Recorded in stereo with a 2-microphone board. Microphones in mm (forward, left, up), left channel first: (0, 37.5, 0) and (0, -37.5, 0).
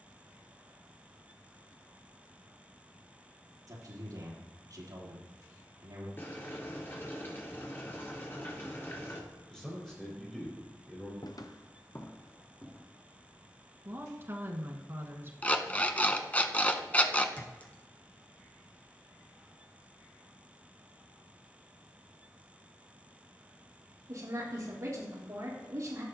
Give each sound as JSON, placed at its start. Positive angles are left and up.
{"t": 3.7, "sound": "a man speaking", "side_deg": -60, "distance_m": 3.5}
{"t": 6.2, "sound": "boiling", "side_deg": 35, "distance_m": 2.5}
{"t": 9.5, "sound": "a man speaking", "side_deg": 10, "distance_m": 4.0}
{"t": 11.2, "sound": "footsteps", "side_deg": 75, "distance_m": 0.8}
{"t": 13.8, "sound": "a woman speaking", "side_deg": -35, "distance_m": 1.4}
{"t": 15.4, "sound": "an alarm clock", "side_deg": 20, "distance_m": 0.7}
{"t": 17.4, "sound": "a clink", "side_deg": 25, "distance_m": 1.3}
{"t": 24.1, "sound": "a woman speaking", "side_deg": -50, "distance_m": 4.0}